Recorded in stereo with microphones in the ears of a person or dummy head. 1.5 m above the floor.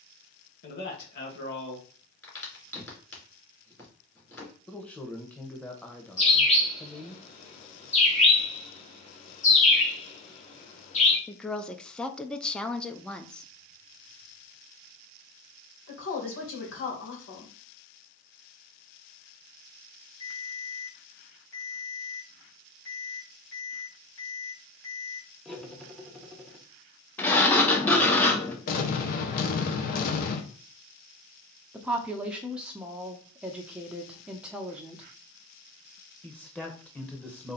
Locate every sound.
0.6 s a man speaking: 65° left (ahead or behind), 1.4 m
2.2 s a crack: 20° left (ahead or behind), 2.5 m
4.7 s a man speaking: 5° left (ahead or behind), 1.0 m
6.2 s a bird: 35° left (ahead or behind), 1.1 m
11.3 s a woman speaking: 5° left (ahead or behind), 0.6 m
15.9 s a woman speaking: 75° left (ahead or behind), 2.0 m
20.2 s a ringtone: 65° left (ahead or behind), 2.5 m
25.4 s cutlery clinking: 5° left (ahead or behind), 1.1 m
27.2 s a sliding door: 15° left (ahead or behind), 0.8 m
28.7 s an explosion: 55° left (ahead or behind), 1.0 m
31.7 s a woman speaking: 10° right (ahead or behind), 0.6 m
36.2 s a man speaking: 5° left (ahead or behind), 1.0 m